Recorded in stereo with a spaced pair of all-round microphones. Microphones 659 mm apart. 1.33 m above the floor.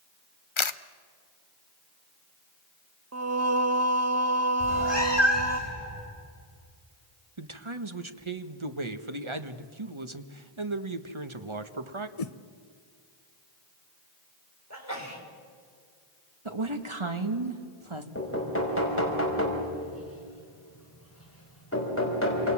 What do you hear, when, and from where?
0.6 s a camera shutter: 45° left (ahead or behind), 0.8 m
3.1 s singing: 25° right (ahead or behind), 0.6 m
4.6 s a cat meowing: 40° left (ahead or behind), 5.5 m
7.4 s a man speaking: 45° right (ahead or behind), 1.5 m
12.2 s a whoosh: 60° left (ahead or behind), 0.9 m
14.7 s a sneeze: 25° right (ahead or behind), 5.5 m
16.4 s a woman speaking: 45° right (ahead or behind), 2.5 m
18.1 s knocking: 20° left (ahead or behind), 5.5 m